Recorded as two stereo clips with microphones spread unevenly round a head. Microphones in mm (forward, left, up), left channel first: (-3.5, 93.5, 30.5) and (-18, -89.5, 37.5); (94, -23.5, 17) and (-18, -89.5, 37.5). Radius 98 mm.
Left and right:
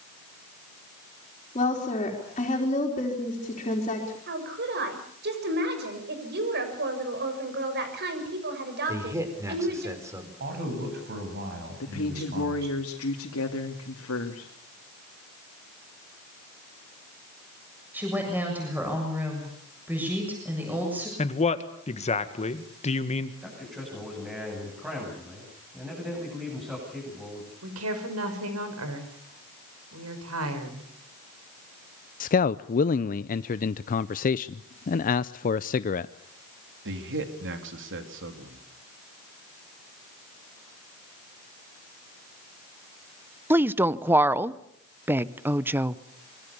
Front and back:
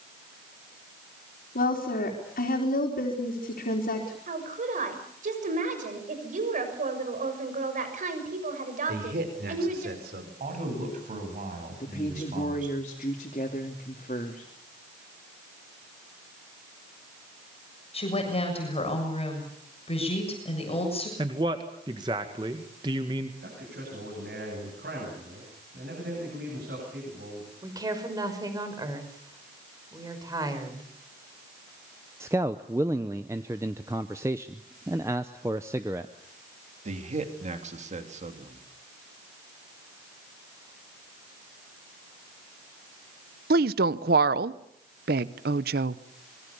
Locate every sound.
1.6 s a woman speaking: 25° left, 4 m
4.3 s a woman speaking: 130° right, 6.5 m
8.9 s a man speaking: 170° right, 5.5 m
10.4 s a man speaking: 130° right, 9 m
11.8 s a woman speaking: 85° left, 2.5 m
17.9 s a woman speaking: 15° right, 7.5 m
21.2 s a man speaking: 140° left, 1.9 m
23.4 s a man speaking: straight behind, 9.5 m
27.6 s a woman speaking: 90° right, 5 m
32.2 s a man speaking: 135° left, 0.5 m
36.9 s a man speaking: 115° right, 3.5 m
43.5 s a woman speaking: 175° right, 0.8 m